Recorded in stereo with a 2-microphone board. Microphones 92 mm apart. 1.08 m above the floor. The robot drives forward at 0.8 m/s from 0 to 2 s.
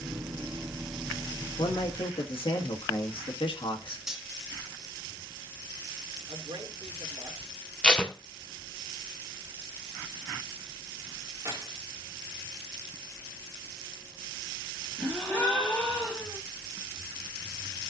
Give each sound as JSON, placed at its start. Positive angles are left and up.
{"t": 1.6, "sound": "a man speaking", "side_deg": 80, "distance_m": 1.6}
{"t": 4.1, "sound": "cutlery clinking", "side_deg": -5, "distance_m": 0.8}
{"t": 6.3, "sound": "a man speaking", "side_deg": -70, "distance_m": 2.5}
{"t": 7.8, "sound": "tape being pulled", "side_deg": 10, "distance_m": 0.7}
{"t": 11.4, "sound": "keys jangling", "side_deg": -30, "distance_m": 2.0}
{"t": 15.0, "sound": "a gasp", "side_deg": 15, "distance_m": 2.5}